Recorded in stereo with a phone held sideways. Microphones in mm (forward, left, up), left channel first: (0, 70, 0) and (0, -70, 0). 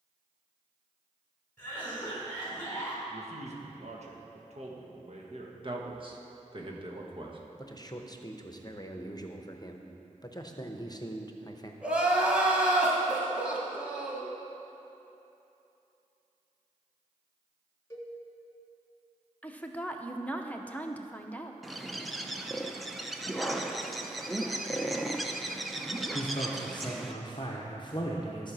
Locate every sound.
1.6 s a cough: 15° left (ahead or behind), 3.5 m
3.1 s a man speaking: 55° right (ahead or behind), 1.5 m
5.6 s a man speaking: 40° right (ahead or behind), 1.1 m
7.6 s a man speaking: 30° left (ahead or behind), 0.7 m
11.8 s crying: 10° right (ahead or behind), 1.5 m
17.9 s a cowbell: 25° left (ahead or behind), 1.3 m
19.4 s a woman speaking: 10° left (ahead or behind), 0.7 m
21.6 s a bird: centre (ahead or behind), 0.5 m
26.1 s a man speaking: 35° left (ahead or behind), 0.8 m